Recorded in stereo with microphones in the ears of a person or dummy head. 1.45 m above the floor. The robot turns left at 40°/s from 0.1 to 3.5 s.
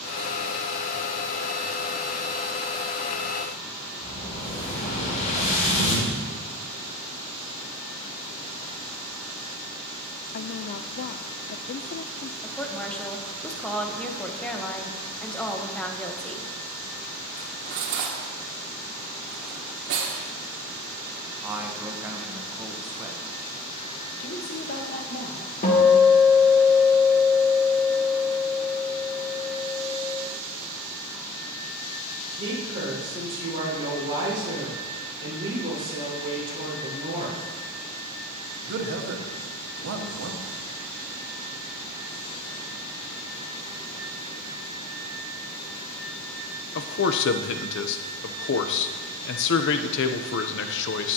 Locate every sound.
4.0 s an explosion: 40° left (ahead or behind), 4 m
10.3 s a woman speaking: 50° left (ahead or behind), 0.5 m
12.4 s a woman speaking: 5° left (ahead or behind), 1.1 m
17.4 s cutlery clinking: 60° right (ahead or behind), 1.7 m
21.4 s a man speaking: 10° right (ahead or behind), 1.3 m
24.2 s a woman speaking: 45° left (ahead or behind), 1.6 m
25.6 s a guitar: 45° left (ahead or behind), 2.5 m
32.3 s a woman speaking: 30° right (ahead or behind), 5 m
38.6 s a man speaking: 70° right (ahead or behind), 1.6 m
46.8 s a man speaking: 65° left (ahead or behind), 0.7 m